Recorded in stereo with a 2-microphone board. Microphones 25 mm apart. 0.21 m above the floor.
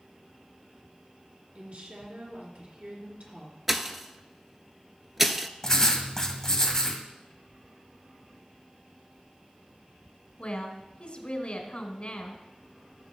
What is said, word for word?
In shadow, I could hear them talk. Well, he's really at home now.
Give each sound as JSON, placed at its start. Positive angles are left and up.
{"t": 1.6, "sound": "a woman speaking", "side_deg": -65, "distance_m": 2.5}
{"t": 3.7, "sound": "a pop", "side_deg": -5, "distance_m": 0.6}
{"t": 5.6, "sound": "writing", "side_deg": 20, "distance_m": 1.6}
{"t": 10.4, "sound": "a woman speaking", "side_deg": 40, "distance_m": 1.6}